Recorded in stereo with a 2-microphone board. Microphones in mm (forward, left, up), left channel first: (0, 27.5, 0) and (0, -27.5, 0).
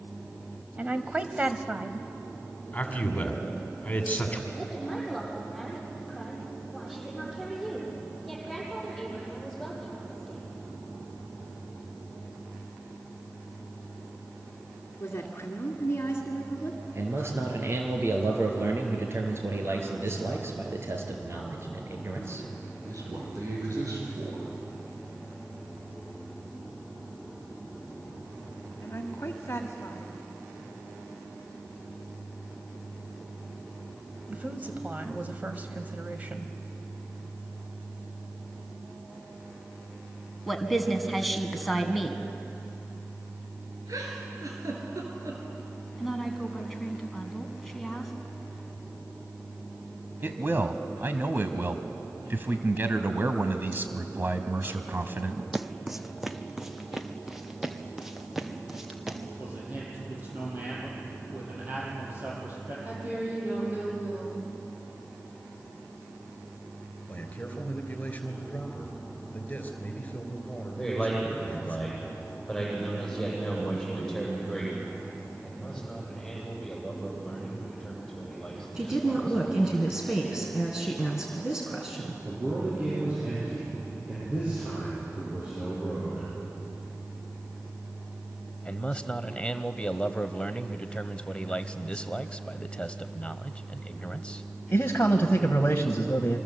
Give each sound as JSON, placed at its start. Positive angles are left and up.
{"t": 0.8, "sound": "a woman speaking", "side_deg": -25, "distance_m": 1.3}
{"t": 2.7, "sound": "a man speaking", "side_deg": 30, "distance_m": 2.5}
{"t": 4.5, "sound": "a woman speaking", "side_deg": -5, "distance_m": 8.5}
{"t": 8.3, "sound": "a woman speaking", "side_deg": 0, "distance_m": 8.5}
{"t": 15.0, "sound": "a woman speaking", "side_deg": 35, "distance_m": 2.0}
{"t": 16.9, "sound": "a man speaking", "side_deg": -45, "distance_m": 4.0}
{"t": 22.8, "sound": "a man speaking", "side_deg": -75, "distance_m": 9.0}
{"t": 28.8, "sound": "a woman speaking", "side_deg": 40, "distance_m": 1.8}
{"t": 34.3, "sound": "a woman speaking", "side_deg": -30, "distance_m": 1.7}
{"t": 40.5, "sound": "a woman speaking", "side_deg": 0, "distance_m": 2.0}
{"t": 43.9, "sound": "a giggle", "side_deg": -75, "distance_m": 4.5}
{"t": 46.0, "sound": "a woman speaking", "side_deg": 5, "distance_m": 2.5}
{"t": 50.2, "sound": "a man speaking", "side_deg": -40, "distance_m": 1.4}
{"t": 55.5, "sound": "footsteps", "side_deg": -5, "distance_m": 0.6}
{"t": 59.4, "sound": "a man speaking", "side_deg": -35, "distance_m": 8.5}
{"t": 62.9, "sound": "a woman speaking", "side_deg": -35, "distance_m": 9.5}
{"t": 67.1, "sound": "a man speaking", "side_deg": 25, "distance_m": 3.5}
{"t": 70.8, "sound": "a man speaking", "side_deg": 0, "distance_m": 10.0}
{"t": 75.4, "sound": "a man speaking", "side_deg": 5, "distance_m": 9.5}
{"t": 78.8, "sound": "a woman speaking", "side_deg": -10, "distance_m": 3.0}
{"t": 82.2, "sound": "a man speaking", "side_deg": -35, "distance_m": 8.0}
{"t": 88.7, "sound": "a man speaking", "side_deg": 20, "distance_m": 1.0}
{"t": 94.7, "sound": "a man speaking", "side_deg": 35, "distance_m": 1.2}